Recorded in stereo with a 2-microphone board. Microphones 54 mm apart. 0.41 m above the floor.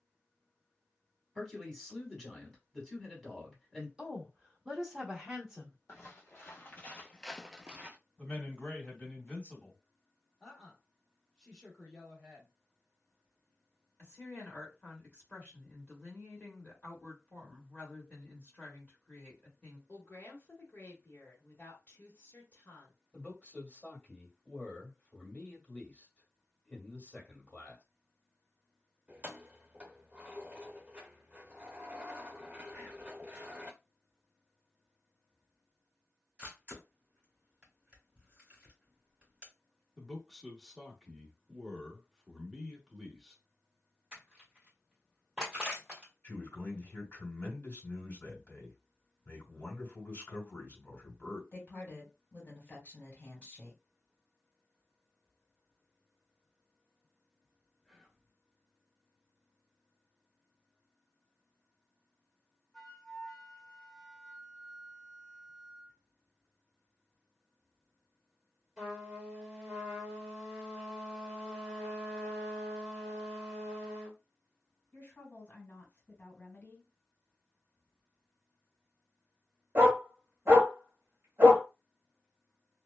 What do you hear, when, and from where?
1.4 s a man speaking: 5° left (ahead or behind), 1.2 m
4.0 s a woman speaking: 10° right (ahead or behind), 1.2 m
5.9 s footsteps: 60° left (ahead or behind), 1.1 m; by 8.0 s 35° right (ahead or behind), 0.6 m
8.2 s a man speaking: 20° left (ahead or behind), 1.7 m
10.4 s a woman speaking: 5° right (ahead or behind), 0.9 m
14.0 s a woman speaking: 25° left (ahead or behind), 1.9 m
19.9 s a woman speaking: 40° left (ahead or behind), 1.1 m
23.1 s a man speaking: 20° left (ahead or behind), 1.6 m
29.1 s keys jangling: 25° right (ahead or behind), 0.8 m
32.7 s whispering: 25° right (ahead or behind), 1.3 m
36.4 s a camera shutter: 25° right (ahead or behind), 1.5 m
40.0 s a man speaking: 10° right (ahead or behind), 1.0 m
44.1 s crushing: 15° right (ahead or behind), 1.5 m
46.2 s a man speaking: 40° left (ahead or behind), 1.4 m
51.5 s a woman speaking: 35° left (ahead or behind), 1.6 m
57.8 s whispering: 5° left (ahead or behind), 0.8 m
62.7 s a flute: 5° left (ahead or behind), 1.1 m
68.8 s a trumpet: 15° right (ahead or behind), 1.3 m
74.9 s a woman speaking: 40° left (ahead or behind), 1.6 m
79.8 s a dog barking: 45° right (ahead or behind), 0.8 m